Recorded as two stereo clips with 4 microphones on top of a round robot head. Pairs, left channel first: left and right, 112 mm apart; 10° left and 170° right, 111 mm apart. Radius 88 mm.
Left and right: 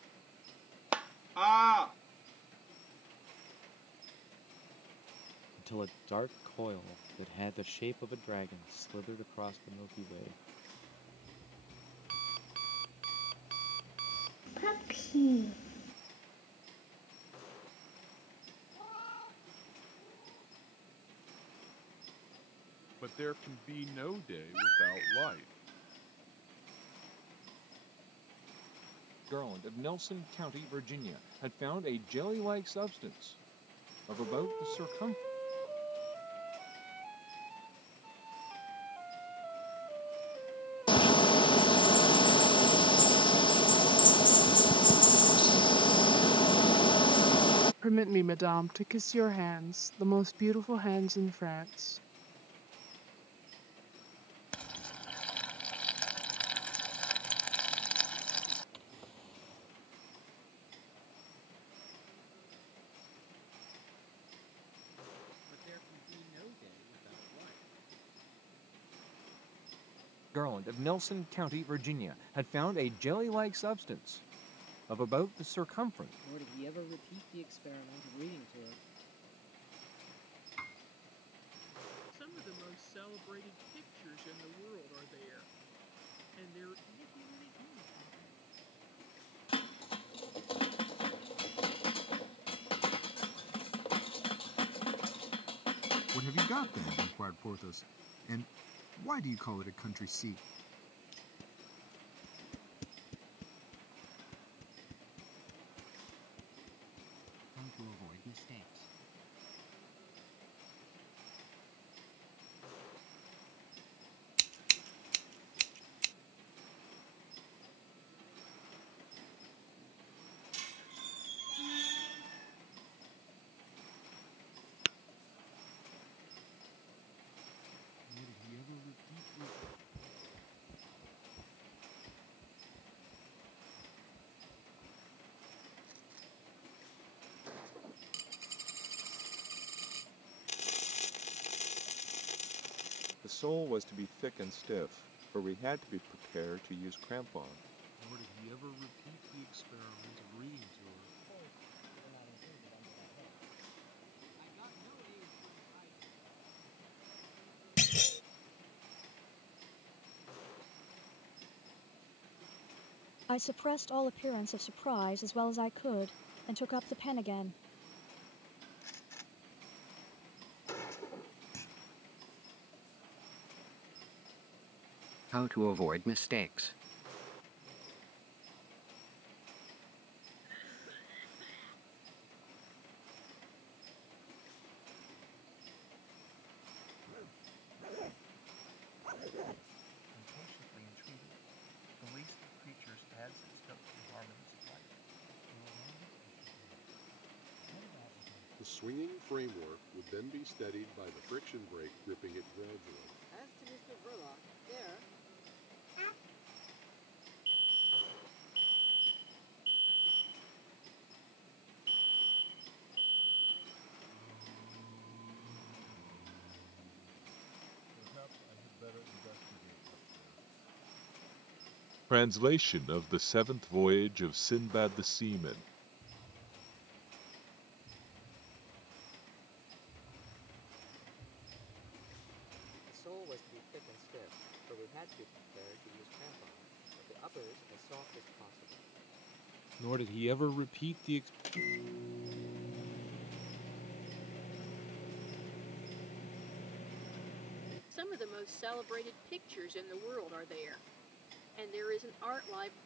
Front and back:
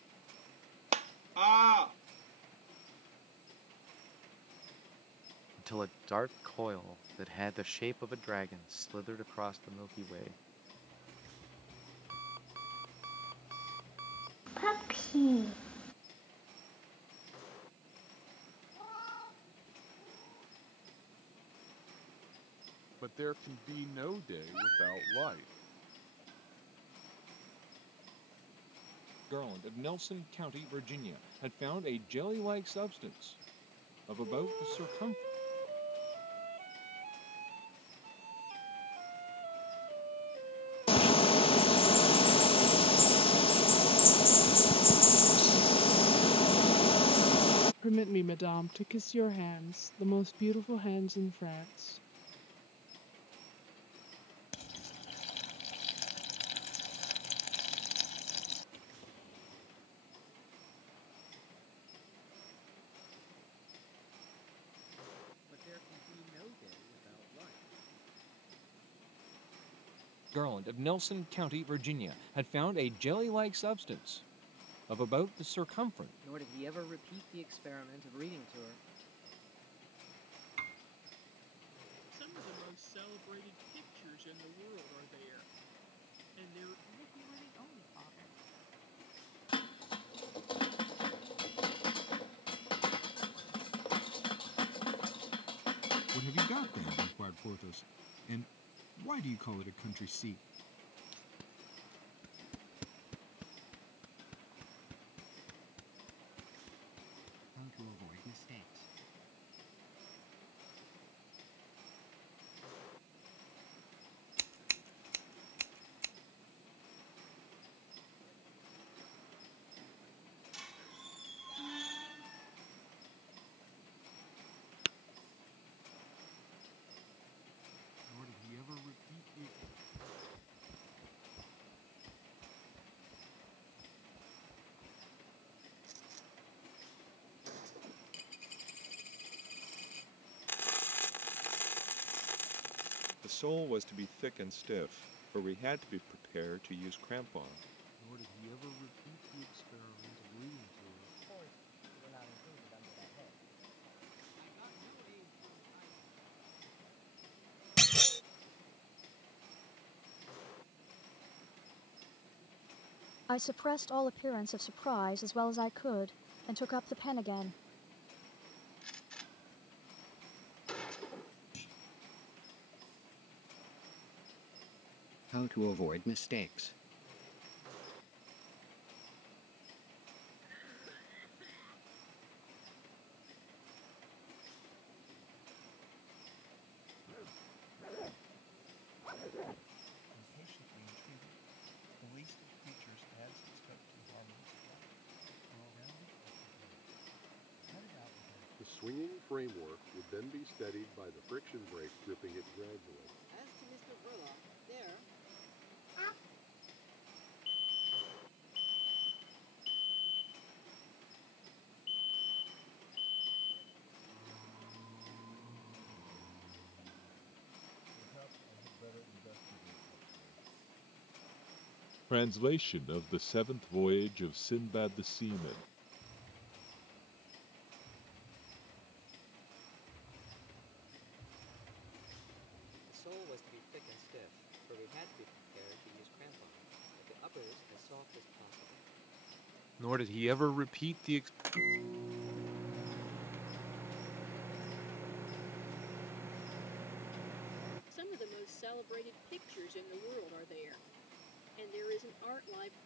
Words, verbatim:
Ah! Until a dark coil that had the shape of a dragon slithered across the Milky Way. Puppy. But there can be no day without light. Garland of Nelson County, Virginia, had found a jelly-like substance of about the circumference. Permit me, madame, to kiss your hands, the most beautiful hands in France. Garland of Nelson County, Virginia, had found a jelly-like substance of about the circumference. Nor did he ever repeat the experiment of reading to her. Some of the most celebrated pictures in the world are there, and they're looking at it only, Papa. What have you got there? Inquired Porthos. And why do you call it a country seat? How to avoid mistakes. Nor did he ever repeat the... The sole was to be thick and stiff, for we had to be prepared to use crampon. Nor did he ever repeat the experiment of reading to her. Of course, you were not included under that head. I got no aid from either. I suppressed all appearance of surprise as well as I could, and took up the pen again. How to avoid mistakes. Impatiently entreating, the least of creatures adds its note to the harmonies of life. For around it is the blade. Head about with our... The swinging framework would then be steadied by the friction brake gripping it gradually. As to Mister Verloc, there... Perhaps I had better investigate up there. Translation of The Seventh Voyage of Sinbad the Seaman. The sole was to be thick and stiff, for we had to be prepared to use crampon, but the uppers as soft as possible. Nor did he ever repeat the ex- Some of the most celebrated pictures in the world are there, and there is an art life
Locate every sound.
0.9 s a scream: 170° right; by 1.9 s straight behind
5.6 s a man speaking: 105° left
10.8 s an alarm clock: 100° right
14.5 s a child speaking: 90° left
18.7 s a cat meowing: 55° left
23.0 s a man speaking: 160° left
24.5 s a baby crying: 115° right
29.3 s a man speaking: 145° right
34.2 s a flute: 175° right
40.9 s a bird: 45° left
47.8 s a woman speaking: 25° right
54.5 s frying: 10° left
58.7 s a drawer: 5° left
65.5 s a man speaking: 90° right
70.3 s a man speaking: 155° right
76.2 s a man speaking: 110° left
80.6 s a piano: 175° left
82.1 s a woman speaking: straight behind
86.8 s a woman speaking: 80° left
89.5 s dishes clattering: 50° left
96.1 s a man speaking: 30° left
101.1 s tape being pulled: 110° left
107.5 s a man speaking: 145° right
114.4 s scissors: 100° right
120.5 s a squeak: 85° right
124.8 s tapping: 125° right
128.1 s a man speaking: 115° left
129.6 s footsteps: 150° left; by 135.0 s 130° left
135.8 s a gunshot: 170° right
138.1 s a dropped coin: 30° right
140.5 s frying: 80° left
143.2 s a man speaking: 155° right
148.0 s a man speaking: 50° right
151.3 s a man speaking: 75° left
154.4 s a man speaking: 140° right
157.8 s a clunk: 95° left
163.3 s a woman speaking: 60° left
168.8 s a gunshot: 75° left
171.5 s a clunk: 25° left
175.3 s a man speaking: 15° right
180.4 s a cough: 90° right
187.1 s a zipper: 70° right
190.1 s a man speaking: 20° left
195.5 s a man speaking: 65° left
198.6 s a man speaking: 90° right
203.3 s a man speaking: 175° left
206.0 s a child speaking: 55° left
207.5 s a fire alarm: 25° right
214.1 s singing: 105° right
217.9 s a man speaking: 50° right
222.1 s a man speaking: 40° right
226.0 s an explosion: 50° right
232.9 s a man speaking: 160° right
239.8 s a man speaking: 105° left
241.4 s a microwave: 120° left
247.9 s a woman speaking: 10° right